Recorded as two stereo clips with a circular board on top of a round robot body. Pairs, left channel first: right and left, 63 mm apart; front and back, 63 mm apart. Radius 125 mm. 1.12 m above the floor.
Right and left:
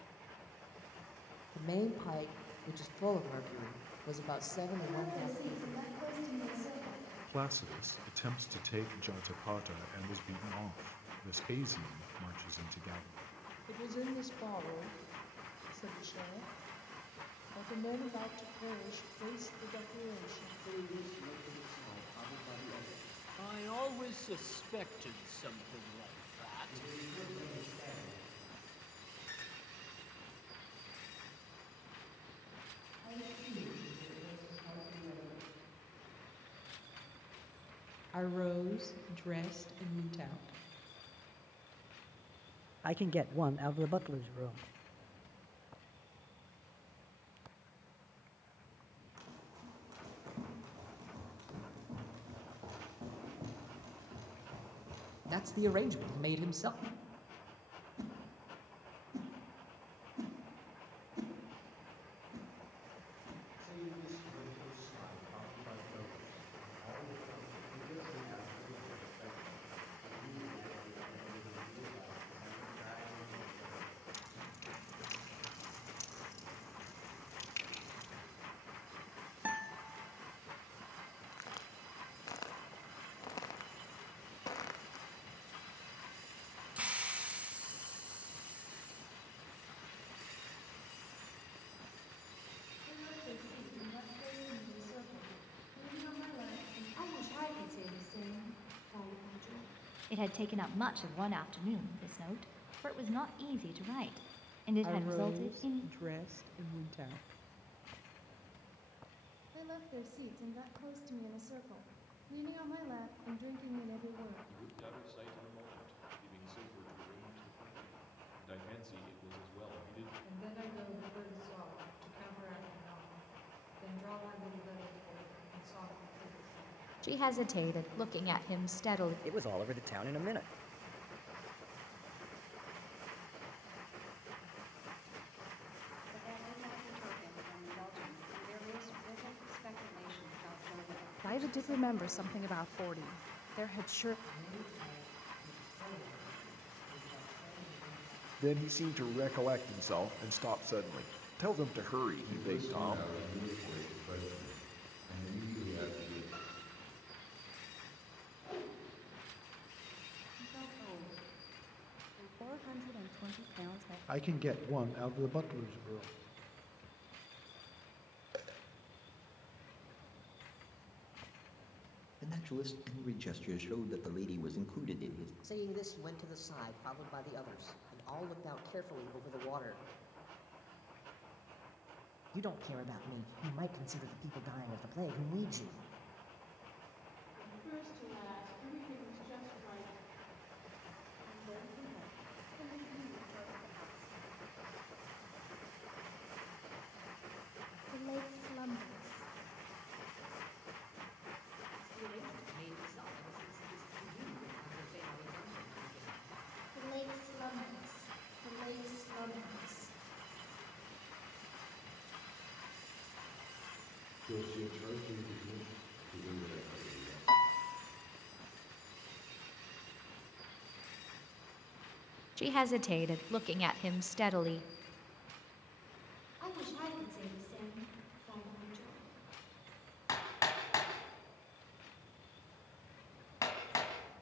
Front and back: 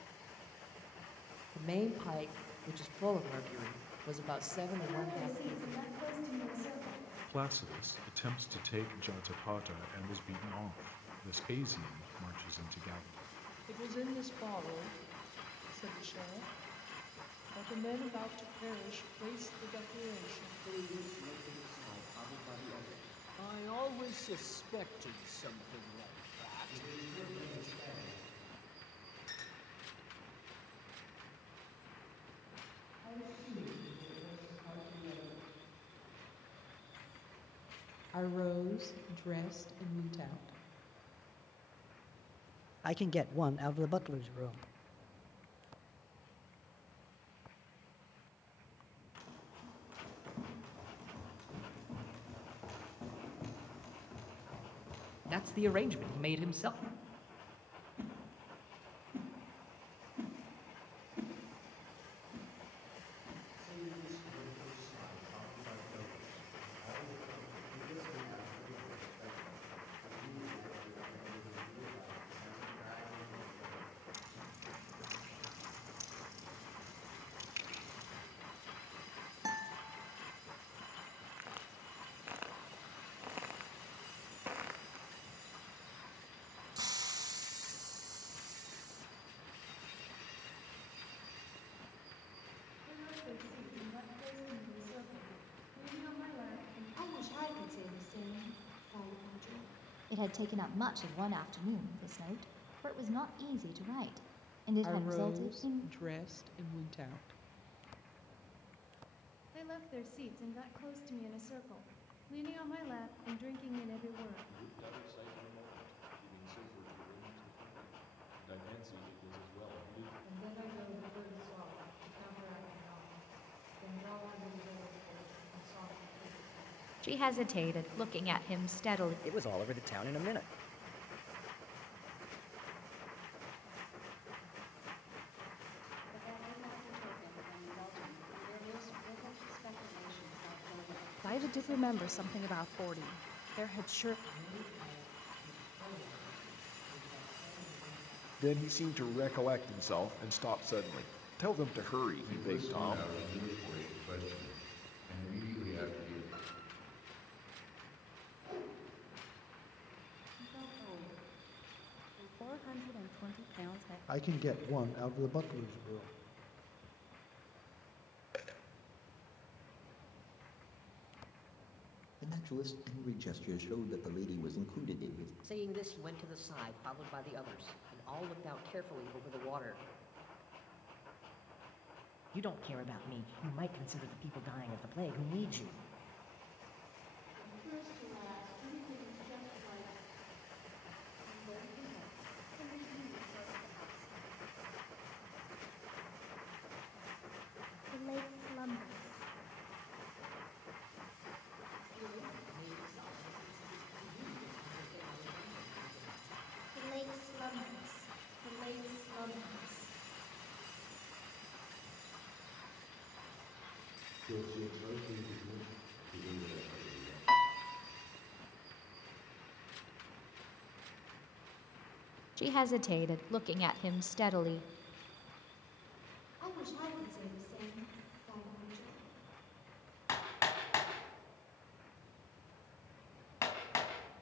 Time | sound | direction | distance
1.6 | a woman speaking | 100° right | 1.6 m
4.8 | a woman speaking | 60° left | 6.5 m
7.3 | a man speaking | 130° left | 1.0 m
13.7 | a woman speaking | 80° right | 2 m
20.6 | a man speaking | 100° right | 2.5 m
23.4 | a man speaking | 15° right | 1.2 m
26.7 | a man speaking | 160° left | 9 m
29.3 | a clink | 30° right | 2 m
33.0 | a woman speaking | 85° left | 8.5 m
38.1 | a woman speaking | 5° right | 1.8 m
42.8 | a man speaking | 85° left | 0.5 m
49.2 | running footsteps | 120° left | 5 m
55.3 | a man speaking | 110° left | 1.1 m
56.8 | a whoosh | 120° left | 2.5 m
63.6 | a man speaking | 140° left | 7 m
67.7 | a man speaking | 150° left | 9 m
74.1 | dripping | 135° right | 9 m
79.5 | a guitar | 155° left | 1.7 m
81.3 | a crack | 120° right | 1.2 m
86.8 | a hiss | 160° left | 1.1 m
92.9 | a woman speaking | 125° right | 7.5 m
97.0 | a woman speaking | 40° right | 4 m
100.1 | a woman speaking | 160° left | 1.1 m
104.8 | a woman speaking | 85° left | 0.6 m
109.5 | a woman speaking | 80° left | 2 m
114.5 | a man speaking | 10° right | 4 m
120.2 | a woman speaking | straight behind | 6.5 m
127.0 | a woman speaking | 70° right | 1.2 m
129.2 | a man speaking | 45° left | 0.5 m
136.1 | a woman speaking | 10° left | 3.5 m
141.2 | a woman speaking | 45° right | 0.6 m
144.2 | a woman speaking | 155° right | 7.5 m
148.4 | a man speaking | 50° left | 1.1 m
152.2 | a man speaking | 100° left | 6 m
156.3 | a piano | 145° right | 7 m
158.4 | a whoosh | 170° right | 3 m
160.4 | a woman speaking | 165° right | 3.5 m
162.4 | a woman speaking | 55° left | 1.1 m
164.1 | a man speaking | 15° left | 1.0 m
168.3 | a dropped coin | 85° left | 0.6 m
172.2 | a man speaking | 5° right | 1.7 m
175.4 | a man speaking | 110° right | 1.7 m
182.3 | a man speaking | 60° left | 1.4 m
187.4 | a woman speaking | 155° right | 4 m
191.3 | a woman speaking | 35° left | 3.5 m
197.9 | a woman speaking | 60° right | 1.1 m
201.7 | a man speaking | 170° right | 4 m
206.8 | a woman speaking | 90° right | 4.5 m
208.4 | a woman speaking | 125° left | 3.5 m
214.2 | a man speaking | 170° left | 3 m
217.3 | a piano | 90° right | 1.2 m
222.4 | a woman speaking | straight ahead | 0.7 m
226.4 | a woman speaking | 10° right | 5 m
230.1 | hammering | 45° right | 2 m